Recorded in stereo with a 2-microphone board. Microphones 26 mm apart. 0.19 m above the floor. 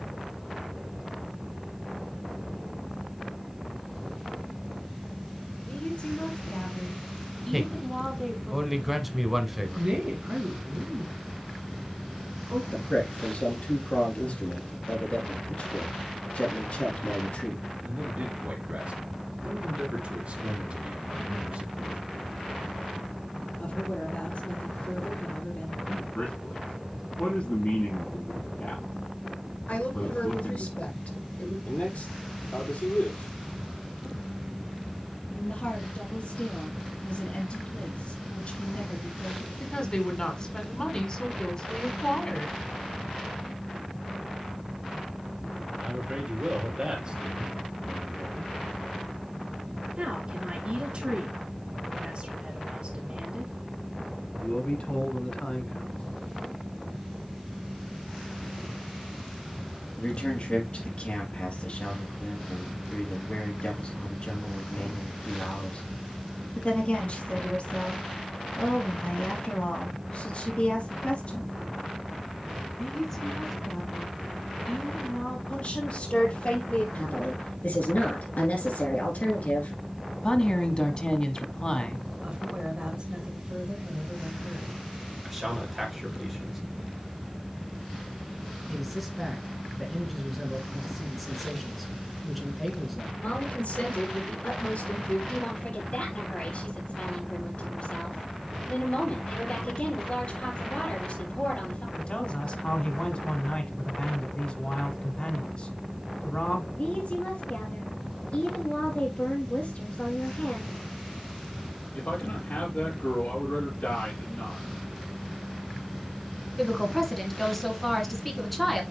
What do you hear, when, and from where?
5.6 s a woman speaking: 50° left (ahead or behind), 1.9 m; by 8.5 s 10° right (ahead or behind), 1.7 m
7.5 s a man speaking: 10° right (ahead or behind), 1.2 m
9.8 s a woman speaking: 40° right (ahead or behind), 3 m
12.7 s a man speaking: 60° left (ahead or behind), 3.5 m
17.9 s a man speaking: 60° right (ahead or behind), 2.5 m
23.6 s a woman speaking: 60° left (ahead or behind), 5 m
25.9 s a man speaking: 50° left (ahead or behind), 5 m
29.7 s a woman speaking: 60° left (ahead or behind), 2.5 m
31.6 s a man speaking: 65° left (ahead or behind), 4.5 m
35.3 s a woman speaking: 55° left (ahead or behind), 4 m
39.6 s a woman speaking: 30° left (ahead or behind), 1.6 m
45.8 s a man speaking: 30° right (ahead or behind), 3.5 m
50.0 s a woman speaking: 40° right (ahead or behind), 4 m
54.4 s a man speaking: 45° left (ahead or behind), 1.6 m
60.0 s a man speaking: 50° left (ahead or behind), 4 m
66.5 s a woman speaking: 50° left (ahead or behind), 4 m
72.7 s a woman speaking: 15° left (ahead or behind), 2 m
75.5 s a woman speaking: 55° left (ahead or behind), 4.5 m
77.0 s a woman speaking: 75° left (ahead or behind), 4.5 m
80.2 s a woman speaking: 35° left (ahead or behind), 1.2 m
82.2 s a woman speaking: 40° right (ahead or behind), 2 m
85.2 s a man speaking: centre (ahead or behind), 3.5 m
88.7 s a man speaking: 5° left (ahead or behind), 2.5 m
93.2 s a woman speaking: 65° left (ahead or behind), 2.5 m
95.3 s a woman speaking: 55° left (ahead or behind), 5.5 m
102.0 s a man speaking: 45° left (ahead or behind), 1.6 m
106.7 s a woman speaking: 60° left (ahead or behind), 4 m
112.0 s a man speaking: 70° left (ahead or behind), 4.5 m
116.6 s a woman speaking: 10° left (ahead or behind), 1.9 m